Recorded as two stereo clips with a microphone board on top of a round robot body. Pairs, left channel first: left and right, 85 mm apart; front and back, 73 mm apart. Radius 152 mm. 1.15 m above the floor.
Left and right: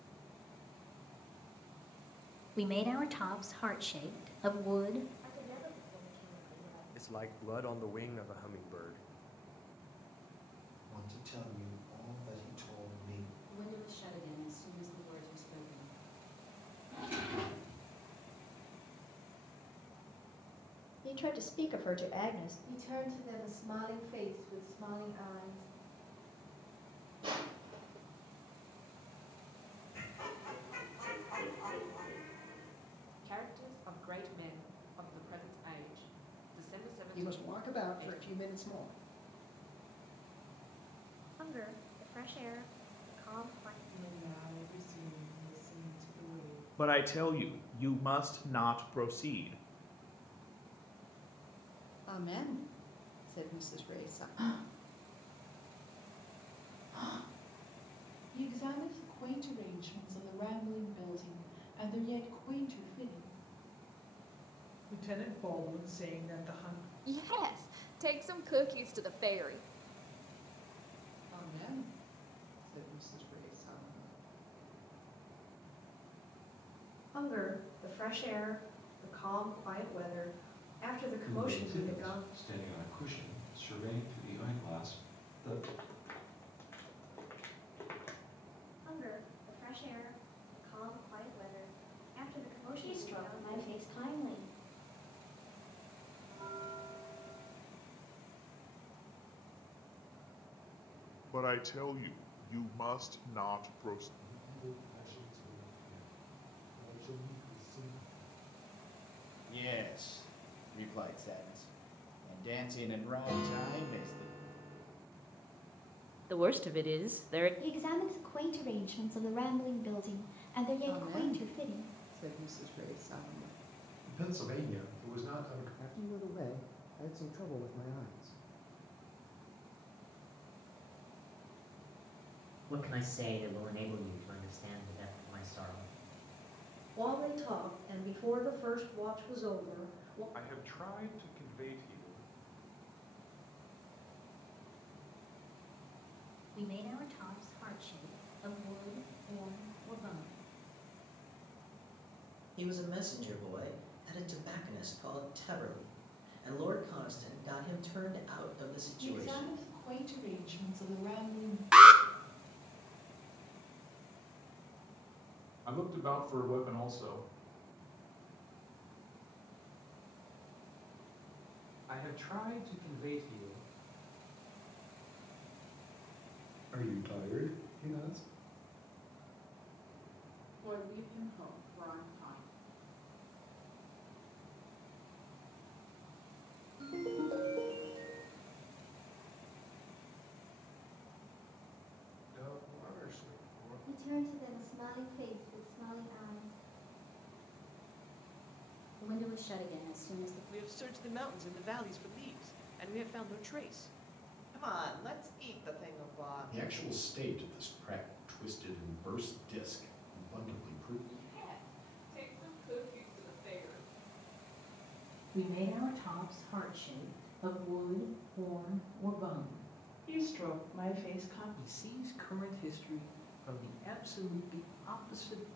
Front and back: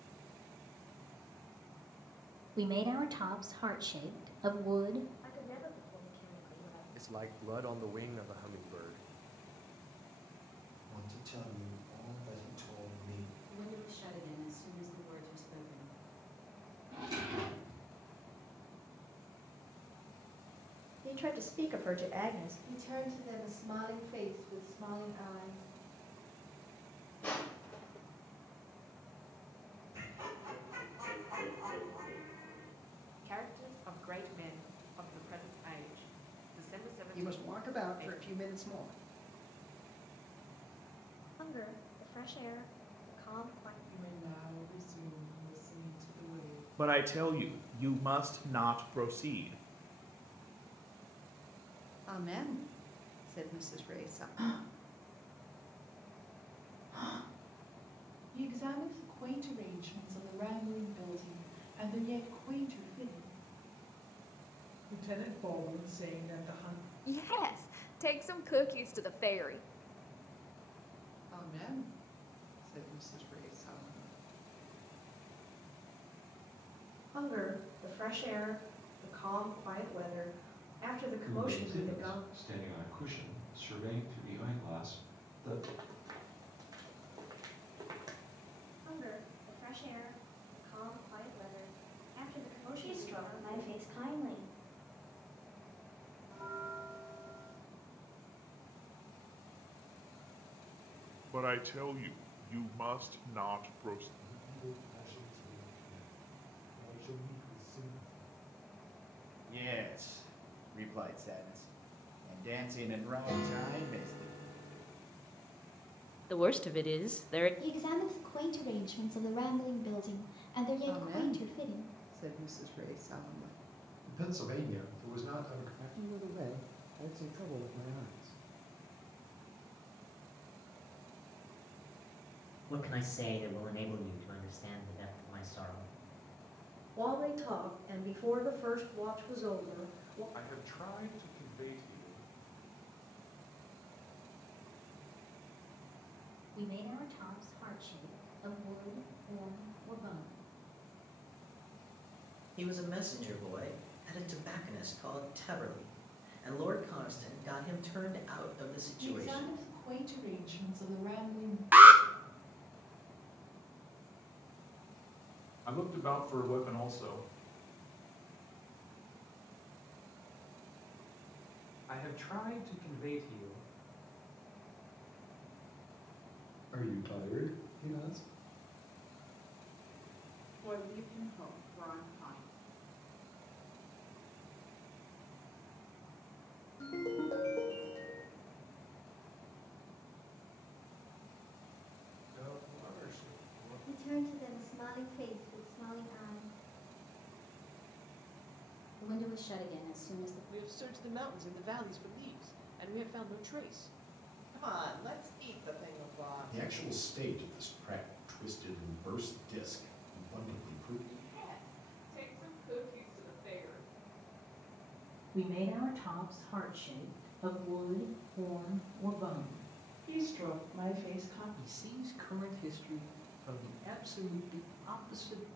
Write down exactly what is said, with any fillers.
We made our tops heart-shaped, of wood. I could never perform mechanically what I... It's like blood on the wing of a hummingbird. I want to tell you all that he told me. The window was shut again as soon as the words were spoken. He tried to speak of her to Agnes. He turned to them a smiling face with smiling eyes. Characters of great men of the present age. December seventeenth. You must walk about for a few minutes more. Hunger, the fresh air, the calm quiet. You may now resume listening to the waves. But I tell you, you must not proceed. Amen, said Missus Race. He examined the quaint arrangements of the rambling building and their yet quainter fitting. Lieutenant Baldwin saying that the hunt... Yes! Take some cookies to the ferry. Amen, said Missus Ray solemnly. Hunger, the fresh air, the calm, quiet weather, after the commotions we had gone... Standing on a cushion, surveying through the eyeglass, the... Hunger, the fresh air, the calm, quiet weather, after the commotions we had gone... She stroked my face kindly. But I tell you, you must not proceed. The evil passions of your friend, and I shall meet with sympathy. Yes, replied Sadness, and dancing in ragtime makes the... The worst of it is, there... He examined the quaint arrangements of the rambling building, and their yet Amen, quainter fitting, said Missus Ray solemnly. In Pennsylvania, it was not un... After you went away, I had some trouble with my eyes. What can I say that will enable you to understand the depth of my sorrow? While they talked, and before the first watch was over... I have tried to convey to you... We made our tops heart-shaped, of wood, horn, or bone. He was a messenger boy at a tobacconist called Taberley, and Lord Coniston got him turned out of the situation. He examined the quaint arrangements of the rambling... I looked about for a weapon also. I have tried to convey to you... Are you tired? He asked. Boy, leave him home, for I'm fine. Don't worry, sweetheart. He turned to them a smiling face with smiling eyes. The window was shut again as soon as the... We have searched the mountains and the valleys for leagues, and we have found no trace. Come on, let's eat the thing of uh... The actual state of this cracked, twisted, and burst disc abundantly proved... Yes! Take some cookies to the ferry. We made our tops heart-shaped, of wood, horn, or bone. He stroked my face con... He sees current history from the absolutely opposite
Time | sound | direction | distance
2.6 | a woman speaking | straight behind | 0.8 m
5.2 | a woman speaking | 50° right | 1.6 m
7.0 | a man speaking | 145° left | 0.5 m
10.9 | a man speaking | 175° right | 4 m
13.5 | a woman speaking | 140° left | 3.5 m
16.9 | a drawer | 155° right | 0.8 m
21.0 | a woman speaking | 120° left | 0.9 m
22.7 | a woman speaking | 145° right | 2.5 m
27.2 | crushing | 70° right | 2.0 m
29.9 | laughter | 150° left | 4.5 m
33.2 | a woman speaking | 125° right | 1.3 m
37.1 | a man speaking | 95° left | 1.1 m
41.4 | a woman speaking | 20° right | 0.9 m
43.8 | a woman speaking | 145° right | 2.5 m
46.8 | a woman speaking | 140° left | 0.6 m
52.1 | a woman speaking | 105° left | 0.9 m
54.4 | a gasp | 135° right | 2.0 m
58.3 | a woman speaking | 120° left | 1.9 m
64.9 | a woman speaking | 175° left | 1.9 m
67.1 | a woman speaking | 50° right | 0.5 m
71.3 | a woman speaking | 90° right | 1.7 m
77.1 | a woman speaking | 150° left | 3 m
81.2 | a man speaking | 150° left | 3.5 m
85.6 | a rattle | 150° left | 1.0 m
88.8 | a woman speaking | 155° right | 3.5 m
92.8 | a woman speaking | 115° left | 1.9 m
96.3 | a bell | 135° right | 2.0 m
101.3 | a woman speaking | 125° left | 0.5 m
104.2 | a man speaking | 135° right | 2.5 m
109.5 | a man speaking | 120° left | 0.8 m
113.2 | a guitar | 155° left | 3.5 m
116.3 | a woman speaking | 55° right | 0.6 m
117.6 | a woman speaking | 20° left | 1.0 m
120.9 | a woman speaking | 140° right | 0.6 m
124.1 | a man speaking | 150° right | 1.9 m
125.8 | a man speaking | 145° left | 0.6 m
132.7 | a man speaking | 40° right | 2 m
137.0 | a woman speaking | 135° right | 1.9 m
140.3 | a man speaking | 25° left | 1.3 m
146.6 | a woman speaking | 170° right | 1.7 m
152.6 | a man speaking | 115° right | 1.8 m
159.0 | a woman speaking | 170° left | 3.5 m
161.7 | an alarm | 155° right | 0.9 m
165.7 | a man speaking | 55° right | 2 m
171.9 | a man speaking | 55° right | 2 m
176.7 | a man speaking | 20° right | 2.0 m
180.6 | a woman speaking | 75° right | 2.5 m
186.8 | a ringtone | 55° right | 0.9 m
192.3 | a man speaking | 170° left | 4 m
193.9 | a woman speaking | 50° right | 2.0 m
199.0 | a woman speaking | 30° left | 1.3 m
200.5 | a man speaking | 175° left | 0.7 m
204.5 | a woman speaking | 175° left | 1.2 m
206.5 | a man speaking | 165° right | 3.5 m
211.1 | a woman speaking | 170° left | 3.5 m
215.3 | a woman speaking | 130° right | 1.3 m
220.1 | a woman speaking | 160° left | 3 m
221.6 | a man speaking | 145° left | 1.4 m